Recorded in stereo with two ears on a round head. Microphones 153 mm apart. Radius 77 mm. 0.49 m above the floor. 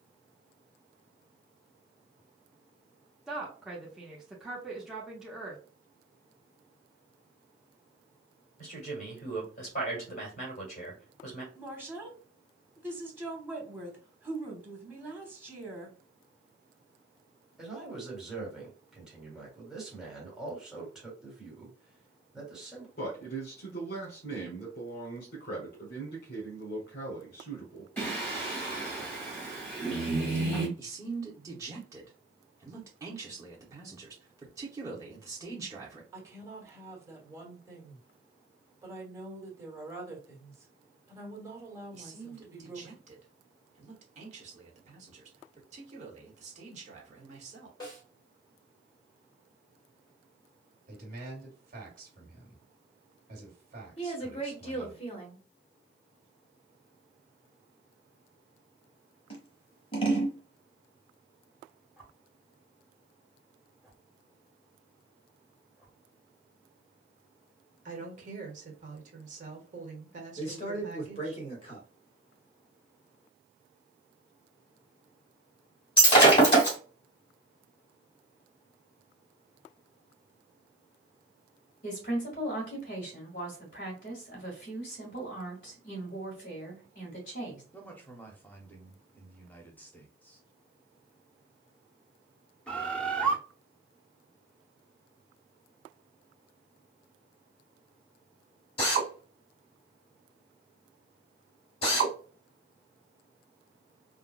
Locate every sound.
3.3 s a woman speaking: 5° right (ahead or behind), 0.9 m
8.6 s a man speaking: 45° left (ahead or behind), 2.0 m
11.6 s a woman speaking: 10° right (ahead or behind), 1.0 m
17.6 s a man speaking: 5° right (ahead or behind), 1.6 m
23.0 s a man speaking: 60° left (ahead or behind), 1.2 m
28.0 s singing: 15° left (ahead or behind), 1.7 m
30.8 s a man speaking: 20° right (ahead or behind), 0.8 m
36.1 s a woman speaking: 15° right (ahead or behind), 1.4 m
41.9 s a man speaking: 45° right (ahead or behind), 1.3 m
47.8 s a snare drum: 25° left (ahead or behind), 2 m
50.9 s a man speaking: 55° right (ahead or behind), 2.0 m
54.0 s a woman speaking: 35° left (ahead or behind), 1.2 m
59.3 s scissors: 30° left (ahead or behind), 0.8 m
62.0 s a whoosh: centre (ahead or behind), 1.2 m
67.8 s a woman speaking: 45° right (ahead or behind), 1.3 m
70.4 s a man speaking: 35° left (ahead or behind), 1.7 m
76.0 s breaking glass: 30° left (ahead or behind), 2 m
81.8 s a woman speaking: 50° left (ahead or behind), 1.8 m
87.7 s a man speaking: 10° left (ahead or behind), 0.8 m
92.7 s a bird: 5° left (ahead or behind), 0.5 m
98.8 s a drill: 35° left (ahead or behind), 2 m